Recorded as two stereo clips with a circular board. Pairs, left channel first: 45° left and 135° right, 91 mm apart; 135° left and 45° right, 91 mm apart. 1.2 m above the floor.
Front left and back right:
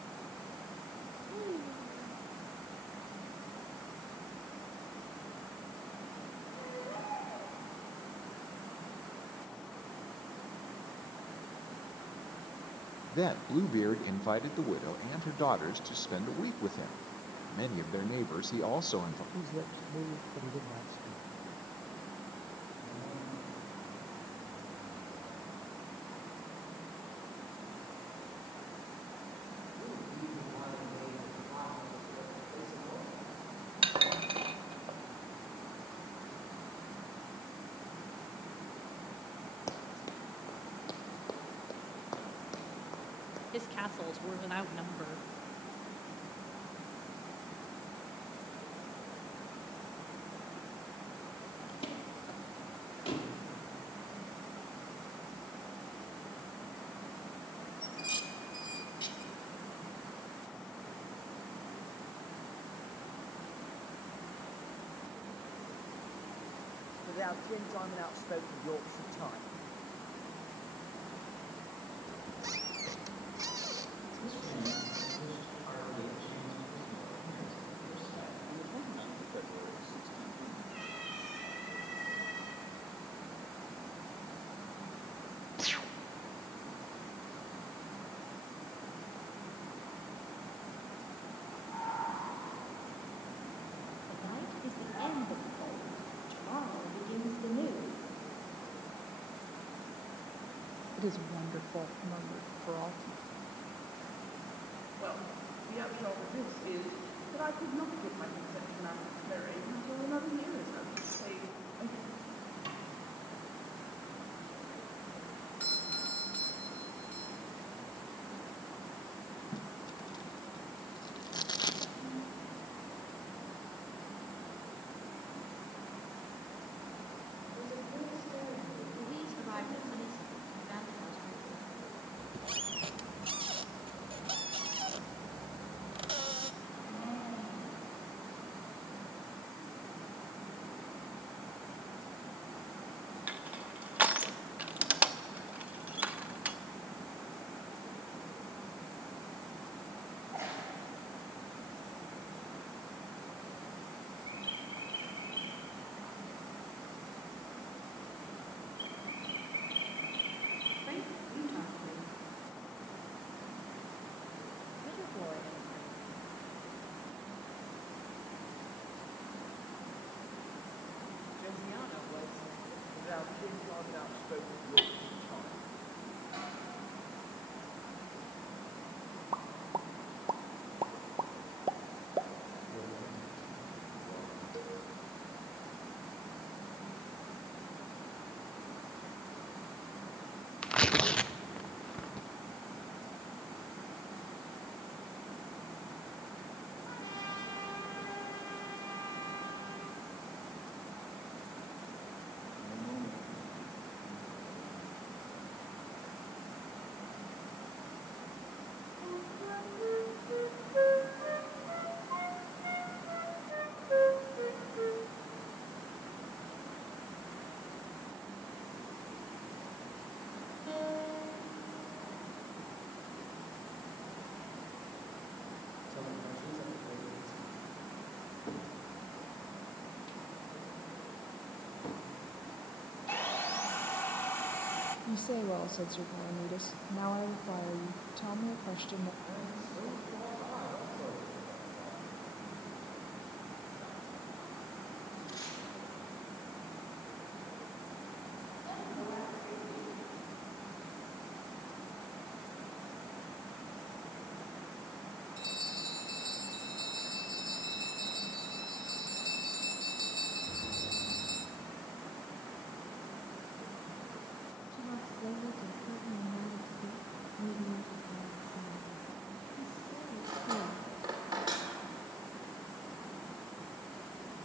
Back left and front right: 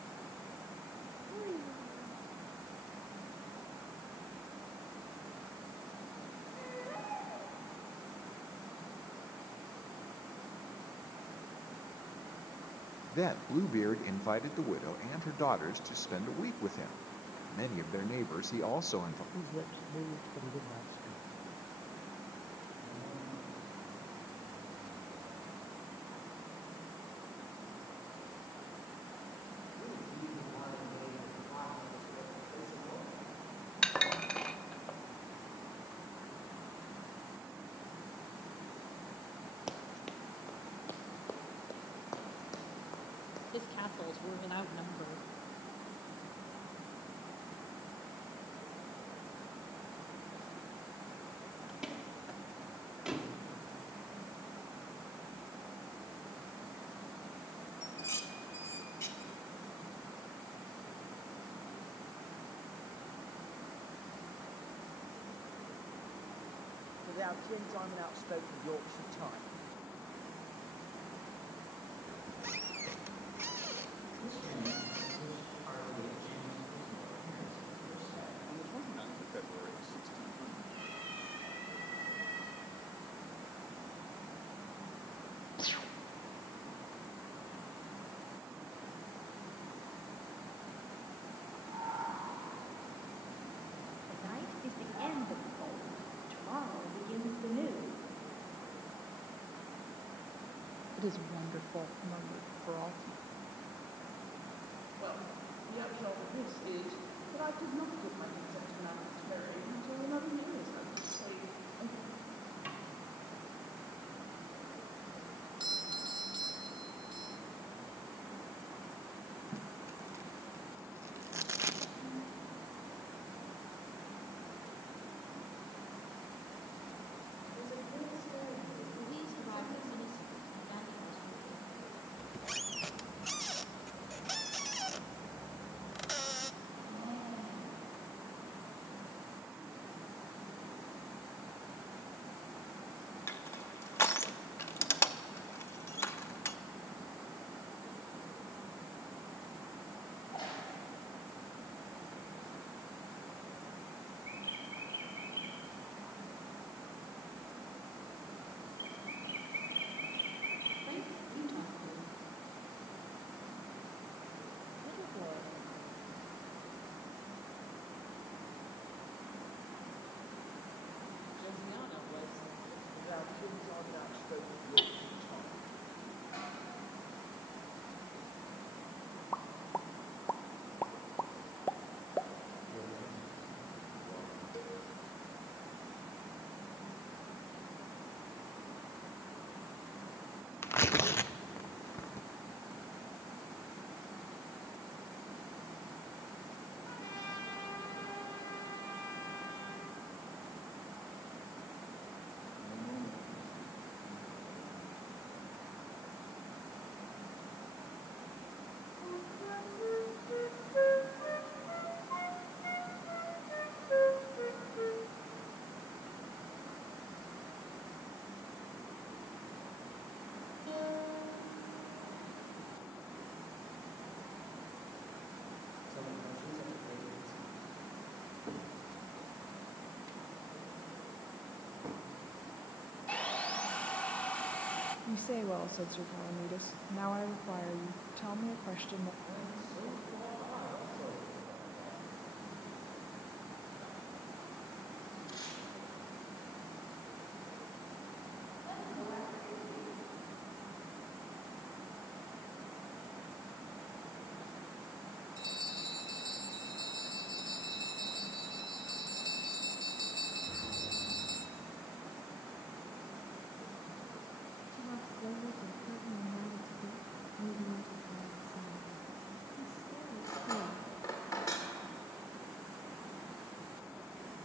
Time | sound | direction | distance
1.3 | a child speaking | 100° right | 0.5 m
6.5 | a baby crying | 60° left | 3.5 m
13.1 | a man speaking | 85° left | 0.5 m
19.3 | a man speaking | 175° right | 0.5 m
22.8 | a man speaking | 70° right | 4.5 m
29.7 | a man speaking | 170° right | 4.5 m
33.8 | dishes clattering | 145° right | 0.7 m
39.7 | running footsteps | 35° left | 1.4 m
43.5 | a woman speaking | 135° left | 0.7 m
51.7 | a door slam | 40° left | 1.7 m
57.8 | dishes clattering | 75° left | 1.3 m
67.1 | a man speaking | 5° right | 0.6 m
72.1 | a squeak | 100° right | 0.6 m
74.2 | a woman speaking | 20° left | 8.5 m
78.5 | a man speaking | 135° right | 1.6 m
80.7 | a cat meowing | 50° right | 7.5 m
85.6 | a gunshot | 135° left | 0.9 m
91.7 | a scream | 15° right | 9 m
94.1 | a woman speaking | 25° left | 2.5 m
101.0 | a woman speaking | 90° right | 0.6 m
105.0 | a woman speaking | 70° right | 3 m
111.0 | cutlery clinking | 75° right | 0.6 m
112.7 | a snare drum | 115° right | 2 m
115.6 | a doorbell | 25° right | 0.7 m
119.5 | tape being pulled | 10° left | 0.5 m
122.0 | a ringtone | 140° left | 4 m
127.5 | a woman speaking | 170° right | 5.5 m
129.0 | a woman speaking | 150° left | 2.5 m
132.2 | a squeak | 135° right | 0.5 m
136.6 | a blender | 25° right | 2.5 m
143.3 | crushing | 170° left | 0.7 m
150.2 | a crack | 165° left | 8.5 m
154.3 | a bird | 100° right | 2.5 m
160.9 | a woman speaking | 65° right | 3.5 m
164.8 | a woman speaking | 30° right | 1.6 m
171.4 | a woman speaking | 110° left | 2.5 m
172.9 | a man speaking | 115° left | 1.9 m
174.8 | hammering | 160° left | 0.7 m
176.3 | a snare drum | 165° right | 9 m
179.3 | a pop | 155° right | 0.8 m
182.7 | a man speaking | 65° left | 5 m
184.5 | a cowbell | 175° right | 1.9 m
190.6 | tearing paper | 110° left | 0.5 m
196.8 | a trumpet | 90° left | 3.5 m
202.6 | a man speaking | 105° left | 1.9 m
209.0 | a flute | 175° right | 1.1 m
220.7 | a guitar | 60° right | 7.5 m
225.9 | a man speaking | 90° right | 4 m
228.2 | a cupboard door | 10° left | 1.2 m
233.1 | sawing | 80° left | 0.8 m
235.1 | a woman speaking | 65° left | 0.7 m
239.2 | a man speaking | 80° right | 2.5 m
245.3 | tape being pulled | 90° left | 6.5 m
248.6 | a woman speaking | 80° left | 7.5 m
255.4 | a bell | 90° right | 1.2 m
260.5 | an explosion | 30° left | 2 m
264.7 | a woman speaking | 85° left | 1.5 m
270.2 | cutlery clinking | 175° right | 2.5 m